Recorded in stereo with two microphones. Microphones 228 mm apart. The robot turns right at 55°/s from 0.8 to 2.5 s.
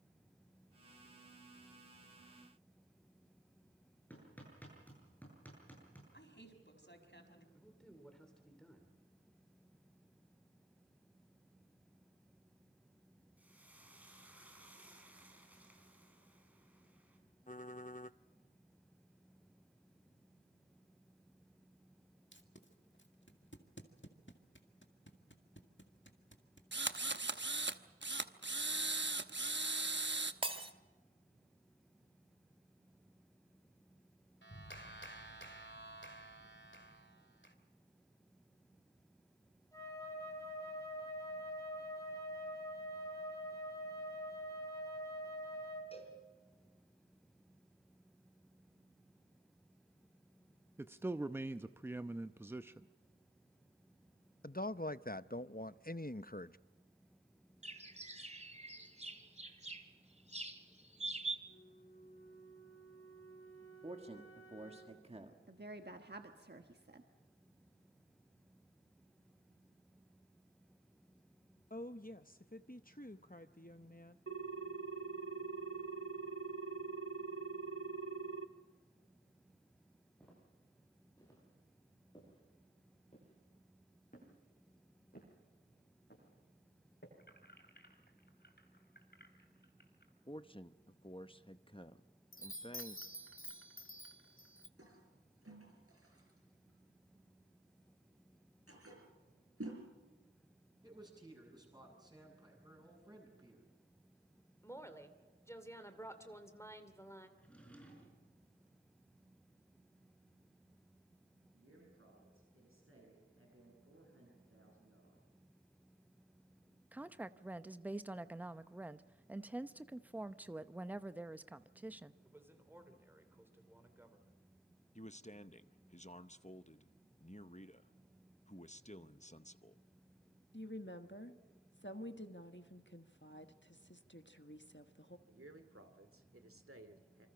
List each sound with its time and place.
4.1 s hammering: 5° left (ahead or behind), 9 m
6.1 s a woman speaking: 55° left (ahead or behind), 4.5 m
7.5 s a man speaking: 5° left (ahead or behind), 3 m
13.4 s frying: 5° right (ahead or behind), 5 m
17.5 s typing on a keyboard: 35° left (ahead or behind), 0.5 m
22.3 s tape being pulled: 55° left (ahead or behind), 1.9 m
26.7 s a drill: 55° right (ahead or behind), 1.0 m
30.4 s breaking glass: 25° right (ahead or behind), 1.3 m
34.4 s a clap: 55° left (ahead or behind), 2.5 m
39.7 s a flute: 15° left (ahead or behind), 7 m
45.9 s a cowbell: 25° left (ahead or behind), 4.5 m
50.8 s a man speaking: 10° right (ahead or behind), 0.6 m
54.4 s a man speaking: 40° left (ahead or behind), 0.5 m
57.6 s a bird: 30° right (ahead or behind), 1.8 m
61.5 s a flute: 85° left, 6.5 m
63.8 s a man speaking: 25° right (ahead or behind), 1.6 m
65.5 s a woman speaking: 50° right (ahead or behind), 1.3 m
71.7 s a woman speaking: 40° left (ahead or behind), 0.6 m
74.3 s a ringtone: 80° right, 1.2 m
80.2 s footsteps: 5° left (ahead or behind), 9 m; by 87.1 s 50° left (ahead or behind), 12 m
87.2 s keys jangling: 50° left (ahead or behind), 3 m
90.3 s a man speaking: 25° left (ahead or behind), 0.6 m
92.3 s a chime: 70° left (ahead or behind), 1.0 m
94.8 s a toilet flushing: 85° right, 5 m
100.8 s a man speaking: 20° right (ahead or behind), 8.5 m
104.6 s a woman speaking: 10° left (ahead or behind), 2.5 m
107.4 s a drawer: 5° left (ahead or behind), 5 m
111.5 s a man speaking: 70° right (ahead or behind), 7.5 m
116.9 s a woman speaking: 5° right (ahead or behind), 0.8 m
122.2 s a man speaking: 10° right (ahead or behind), 3.5 m
125.0 s a man speaking: 30° left (ahead or behind), 0.7 m
130.5 s a woman speaking: 55° left (ahead or behind), 1.4 m
135.3 s a man speaking: 75° right (ahead or behind), 2.5 m